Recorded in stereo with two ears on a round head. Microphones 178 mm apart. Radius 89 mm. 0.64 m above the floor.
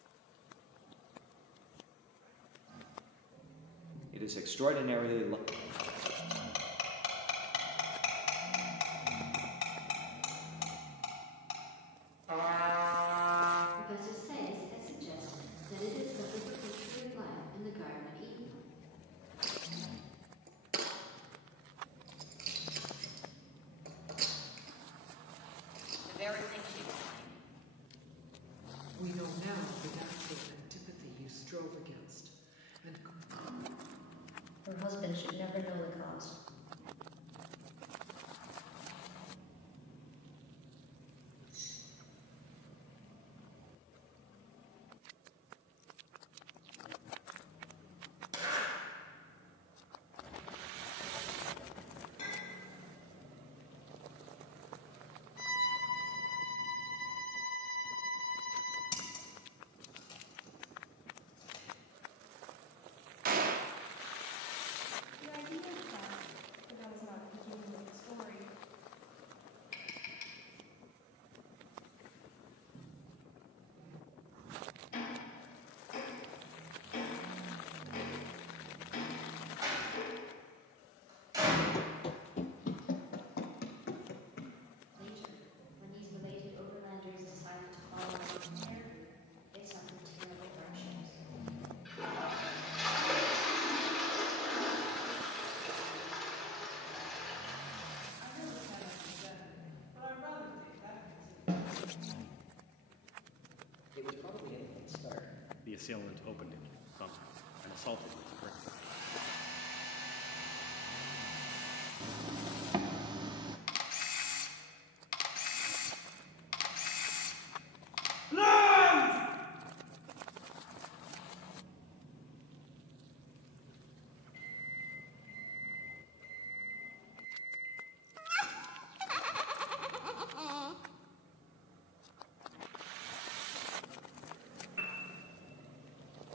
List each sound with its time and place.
4.1 s a man speaking: 30° right (ahead or behind), 0.8 m
5.5 s cutlery clinking: 75° left (ahead or behind), 2.5 m
12.3 s a trumpet: 45° right (ahead or behind), 1.4 m
13.8 s a woman speaking: 5° right (ahead or behind), 6 m
19.4 s a dropped coin: 45° right (ahead or behind), 1.2 m
26.1 s a woman speaking: 5° right (ahead or behind), 3 m
29.0 s a woman speaking: 60° right (ahead or behind), 1.9 m
33.2 s dripping: 65° right (ahead or behind), 1.6 m
34.7 s a woman speaking: 40° left (ahead or behind), 2.5 m
41.5 s keys jangling: 75° right (ahead or behind), 4 m
48.3 s a zipper: 20° right (ahead or behind), 2 m
50.2 s writing: 5° left (ahead or behind), 0.9 m
52.2 s a clink: 40° left (ahead or behind), 4.5 m
55.4 s a violin: 50° left (ahead or behind), 2.5 m
58.9 s scissors: 25° left (ahead or behind), 1.8 m
63.2 s a gunshot: 45° right (ahead or behind), 0.6 m
65.2 s a woman speaking: 10° left (ahead or behind), 3 m
69.7 s tapping: 45° left (ahead or behind), 2.5 m
74.9 s ticking: 45° left (ahead or behind), 1.3 m
79.6 s a door slam: 20° right (ahead or behind), 3 m
81.7 s running footsteps: 20° left (ahead or behind), 0.6 m; by 84.5 s 55° left (ahead or behind), 1.8 m
85.0 s a woman speaking: 30° right (ahead or behind), 4.5 m
91.8 s a toilet flushing: centre (ahead or behind), 1.9 m
98.2 s a woman speaking: 25° right (ahead or behind), 4.5 m
101.5 s a snare drum: 45° right (ahead or behind), 1.4 m
104.0 s a man speaking: 30° left (ahead or behind), 1.8 m
105.7 s a man speaking: 40° left (ahead or behind), 0.7 m
108.7 s a hair dryer: 60° right (ahead or behind), 2.5 m
112.0 s a zipper: 20° right (ahead or behind), 0.5 m
113.7 s a camera shutter: 45° left (ahead or behind), 0.9 m
118.3 s a shout: 10° left (ahead or behind), 1.9 m
124.3 s a microwave: 60° left (ahead or behind), 4 m
128.2 s laughter: 5° right (ahead or behind), 0.6 m
134.8 s a piano: 15° right (ahead or behind), 2.5 m